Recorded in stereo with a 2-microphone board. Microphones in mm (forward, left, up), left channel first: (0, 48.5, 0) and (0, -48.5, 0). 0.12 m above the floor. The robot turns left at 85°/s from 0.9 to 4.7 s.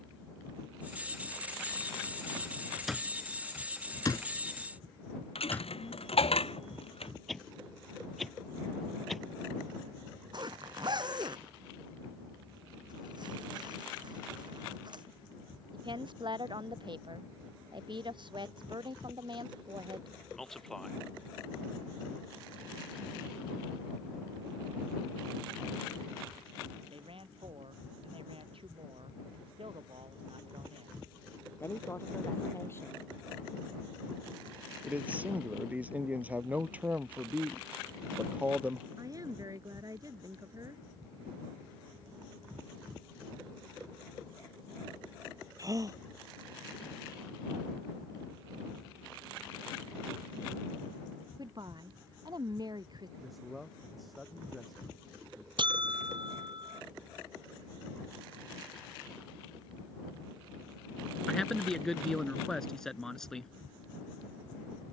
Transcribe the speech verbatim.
Pen splattered on the paper. A bead of sweat spurting from the man's forehead. Multiply. They ran four, and they ran two more. Still the ball was not thrown in. Then he thought of the lactation. It is singular these Indians have no term for beads, but call them. I am very glad I did think of her. Goodbye, and a Merry Christmas. This rough and sudden dressing. I happen to be a good deal in request, he said modestly.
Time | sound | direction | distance
2.9 | an alarm clock | 5° right (ahead or behind) | ?
5.3 | a dropped coin | 85° left | ?
7.3 | a whoosh | centre (ahead or behind) | ?
10.3 | a zipper | 50° right (ahead or behind) | ?
15.7 | a woman speaking | 55° right (ahead or behind) | ?
20.3 | a man speaking | 5° left (ahead or behind) | ?
26.9 | a man speaking | 70° right (ahead or behind) | ?
31.6 | a woman speaking | 25° left (ahead or behind) | ?
34.8 | a man speaking | 15° right (ahead or behind) | ?
39.0 | a woman speaking | 40° right (ahead or behind) | ?
45.6 | a gasp | 40° right (ahead or behind) | ?
51.4 | a woman speaking | 45° right (ahead or behind) | ?
53.2 | a man speaking | centre (ahead or behind) | ?
55.6 | a buzzer | 60° right (ahead or behind) | ?
61.3 | a man speaking | 5° left (ahead or behind) | ?